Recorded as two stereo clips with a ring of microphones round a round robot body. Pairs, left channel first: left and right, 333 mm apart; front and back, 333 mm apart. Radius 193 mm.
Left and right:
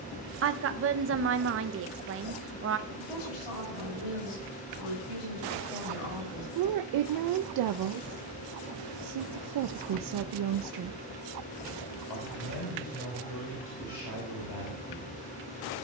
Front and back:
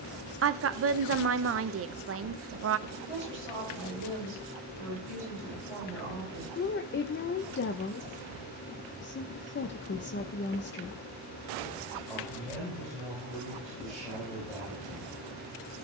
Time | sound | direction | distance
0.4 | a woman speaking | 135° right | 0.8 m
2.9 | a woman speaking | 120° left | 5.5 m
6.5 | a woman speaking | 60° right | 0.5 m
12.1 | a man speaking | 90° left | 3.5 m